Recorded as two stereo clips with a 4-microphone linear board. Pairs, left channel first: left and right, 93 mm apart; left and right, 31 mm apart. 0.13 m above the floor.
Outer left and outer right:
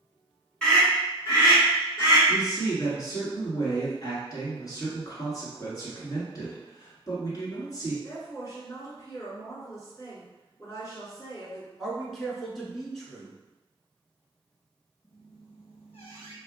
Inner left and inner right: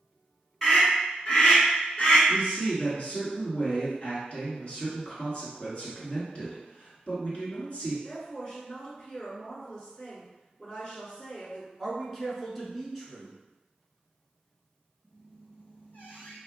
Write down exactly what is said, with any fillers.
We see that a certain way of acting, a certain consequence are connected, but we do not see. Therefore should not appear a marvelous thing what I shall say of it. Are we careful to be true?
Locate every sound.
0.6 s a scream: 10° left (ahead or behind), 1.7 m; by 2.2 s 35° left (ahead or behind), 2.0 m
2.3 s a man speaking: 40° left (ahead or behind), 1.4 m
8.0 s a woman speaking: 35° left (ahead or behind), 1.6 m
11.8 s a man speaking: centre (ahead or behind), 1.2 m
15.0 s a squeak: 80° left, 1.5 m